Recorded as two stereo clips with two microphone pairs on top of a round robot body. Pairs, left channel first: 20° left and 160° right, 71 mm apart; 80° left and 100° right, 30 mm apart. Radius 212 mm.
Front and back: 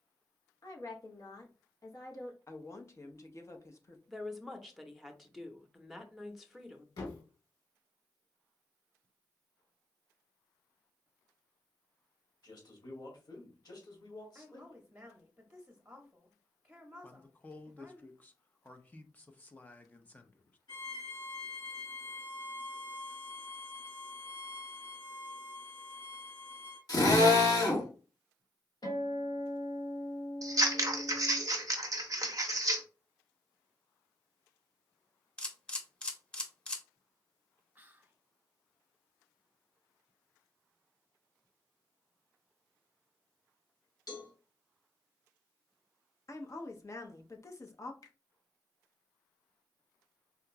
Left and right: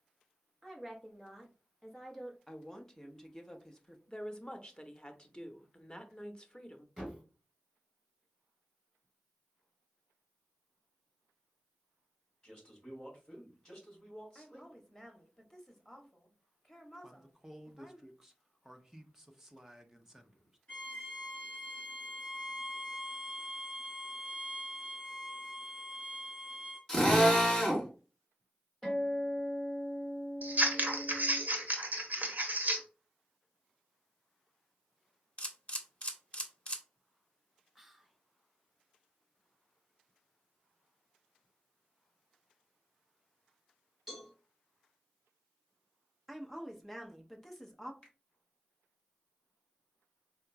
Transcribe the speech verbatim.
I reckon not, as I don't... I want him to give up his per... There was much that he had to do, and that night's freedom... Just as we want food, just as we want sleep. I'm always manly, but this is awful. Karamazov. When the coal districts are heaps of slag and cinders. I'm always manly, but this is awful.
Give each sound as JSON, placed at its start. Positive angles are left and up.
{"t": 0.6, "sound": "a woman speaking", "azimuth_deg": 10, "distance_m": 1.2}
{"t": 2.5, "sound": "a woman speaking", "azimuth_deg": 25, "distance_m": 1.0}
{"t": 4.1, "sound": "a woman speaking", "azimuth_deg": 110, "distance_m": 1.0}
{"t": 7.0, "sound": "a thud", "azimuth_deg": -15, "distance_m": 1.3}
{"t": 12.4, "sound": "a man speaking", "azimuth_deg": 30, "distance_m": 2.0}
{"t": 14.3, "sound": "a woman speaking", "azimuth_deg": 130, "distance_m": 1.1}
{"t": 17.0, "sound": "a man speaking", "azimuth_deg": -25, "distance_m": 0.9}
{"t": 20.7, "sound": "a violin", "azimuth_deg": 30, "distance_m": 2.5}
{"t": 26.9, "sound": "a drill", "azimuth_deg": 15, "distance_m": 1.8}
{"t": 28.8, "sound": "a guitar", "azimuth_deg": 5, "distance_m": 2.5}
{"t": 30.4, "sound": "scissors", "azimuth_deg": -115, "distance_m": 0.6}
{"t": 35.4, "sound": "a camera shutter", "azimuth_deg": 90, "distance_m": 1.1}
{"t": 37.8, "sound": "whispering", "azimuth_deg": 165, "distance_m": 0.7}
{"t": 44.1, "sound": "a cowbell", "azimuth_deg": -5, "distance_m": 2.5}
{"t": 46.3, "sound": "a woman speaking", "azimuth_deg": 5, "distance_m": 0.9}
{"t": 48.0, "sound": "a finger snap", "azimuth_deg": 40, "distance_m": 1.8}